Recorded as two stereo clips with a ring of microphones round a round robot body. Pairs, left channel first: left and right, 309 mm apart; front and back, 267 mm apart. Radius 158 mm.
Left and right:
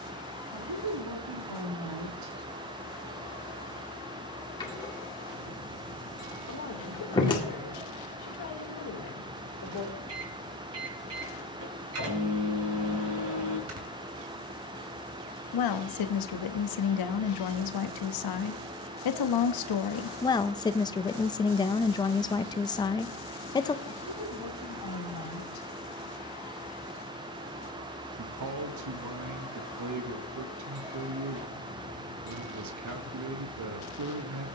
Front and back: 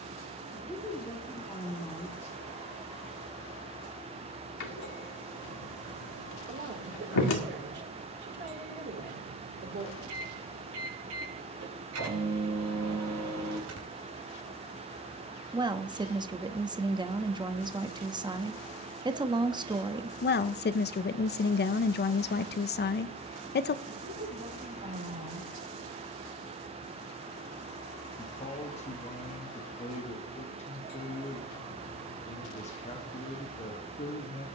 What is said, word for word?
Really working on note. A lot of people are scared. So anyway, avoid it. Well, said Mister Whitney, sitting down and drawing his wife to his side, it's a long story. Well, said Mister Whitney, sitting down and drawing his wife to his side, it's a really working on note. He called to mind the plague of fourteen forty-eight, when it was calculated that a third of mankind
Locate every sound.
0.5 s a woman speaking: 80° right, 1.7 m
4.6 s a door slam: 15° left, 2 m
6.5 s a woman speaking: 130° left, 3 m
10.1 s a microwave: 135° right, 5 m
13.7 s snoring: 130° right, 3 m
15.5 s a woman speaking: 105° left, 1.0 m
20.2 s a woman speaking: 20° left, 0.5 m
23.9 s a woman speaking: 125° left, 4.5 m
28.2 s a man speaking: 65° right, 1.2 m